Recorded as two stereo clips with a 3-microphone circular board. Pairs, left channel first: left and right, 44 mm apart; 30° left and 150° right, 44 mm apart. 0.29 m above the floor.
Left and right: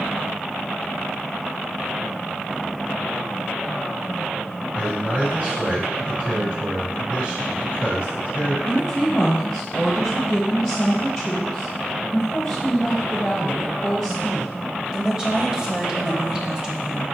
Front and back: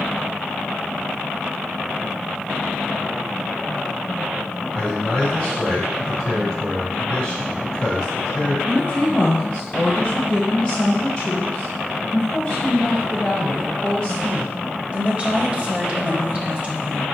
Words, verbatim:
I deny this right to territorial condition because the territory... In a few moments, orders were given to some of the troops, and horsemen left the valley at full speed, and the giant fled and went after him.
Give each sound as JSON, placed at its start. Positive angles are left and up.
{"t": 4.8, "sound": "a man speaking", "azimuth_deg": -40, "distance_m": 2.0}
{"t": 8.7, "sound": "a woman speaking", "azimuth_deg": 15, "distance_m": 1.0}
{"t": 14.9, "sound": "a woman speaking", "azimuth_deg": -145, "distance_m": 1.0}